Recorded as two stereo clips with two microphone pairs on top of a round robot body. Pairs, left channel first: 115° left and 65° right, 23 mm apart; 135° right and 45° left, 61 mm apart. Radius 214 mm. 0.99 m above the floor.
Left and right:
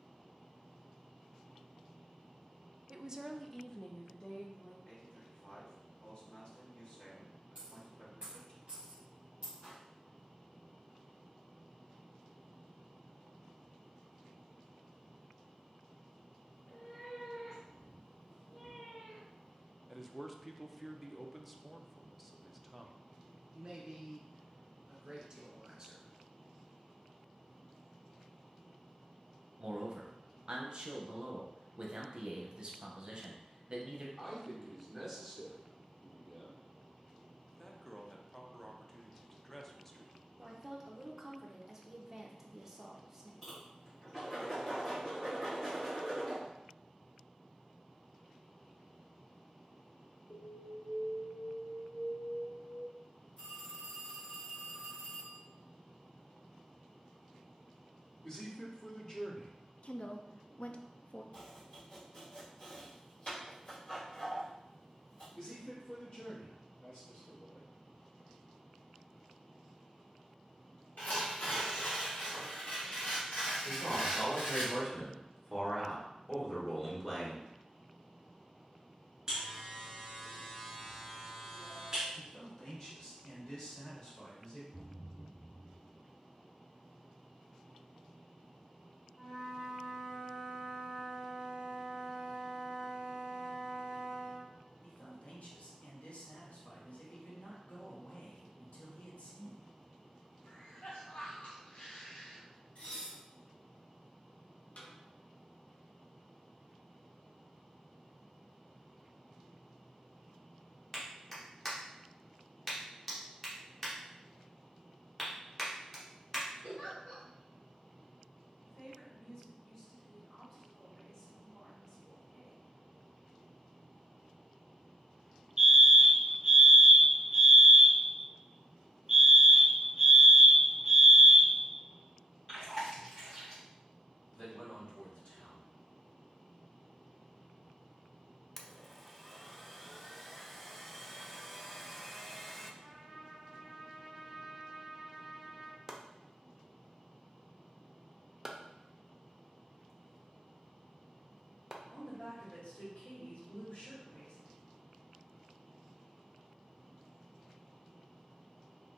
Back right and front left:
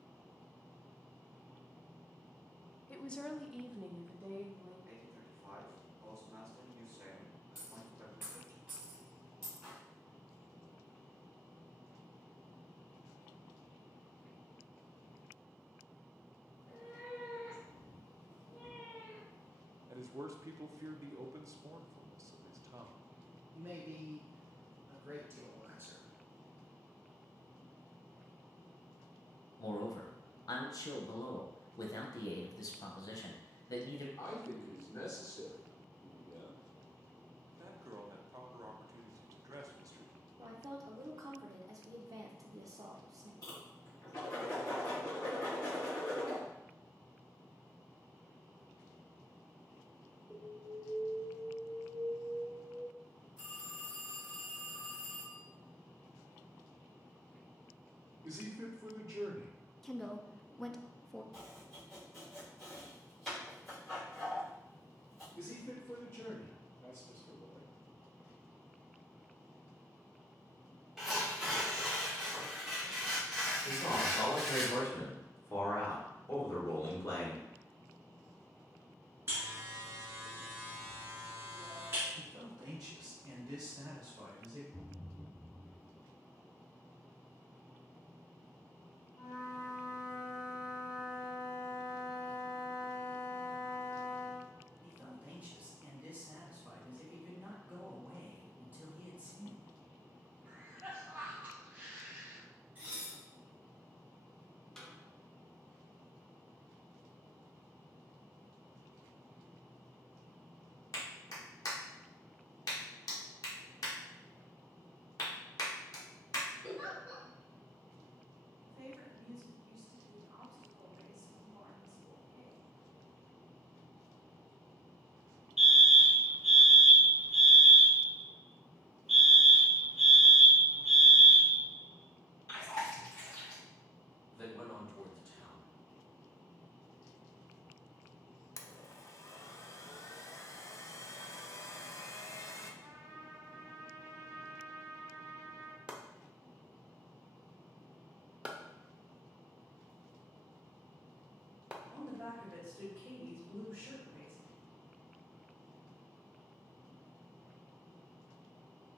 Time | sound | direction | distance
2.9 | a woman speaking | 90° right | 0.6 m
4.8 | a man speaking | 80° left | 1.4 m
7.5 | a dropped coin | 20° right | 0.7 m
9.6 | a pop | 95° left | 1.2 m
16.5 | a cat meowing | 125° left | 0.6 m
19.9 | a man speaking | 30° left | 0.5 m
23.5 | a man speaking | 5° right | 1.2 m
29.6 | a man speaking | 115° right | 0.7 m
34.2 | a man speaking | 155° right | 1.7 m
37.5 | a man speaking | 45° left | 0.7 m
40.4 | a woman speaking | 15° left | 0.6 m
43.4 | a whoosh | 165° right | 1.7 m
50.3 | an alarm | 150° left | 1.9 m
53.4 | a phone ringing | 125° left | 1.7 m
58.2 | a man speaking | 60° left | 1.3 m
59.8 | a woman speaking | 140° left | 0.5 m
61.3 | chopping | 140° left | 1.4 m
65.3 | a man speaking | 170° left | 1.8 m
71.0 | tearing paper | 125° left | 0.6 m
73.6 | a man speaking | 170° right | 1.8 m
79.3 | a buzzer | straight ahead | 1.5 m
82.2 | a man speaking | 55° left | 1.4 m
84.7 | a thud | 10° left | 1.2 m
89.1 | a flute | 170° right | 1.6 m
94.8 | a man speaking | 110° left | 1.2 m
100.5 | a cough | 105° left | 0.8 m
102.8 | dishes clattering | 105° left | 1.1 m
104.8 | a snare drum | 140° left | 0.7 m
110.9 | a clap | 160° right | 0.7 m
116.6 | a giggle | 105° left | 1.1 m
118.6 | a woman speaking | 45° left | 1.4 m
125.6 | a fire alarm | 30° right | 1.4 m
132.5 | chewing | 170° right | 1.5 m
134.3 | a man speaking | 150° left | 1.8 m
138.6 | a blender | 160° right | 0.5 m
142.8 | a trumpet | 15° left | 0.8 m
145.9 | chopping | 10° right | 0.8 m
151.9 | a woman speaking | 95° left | 1.7 m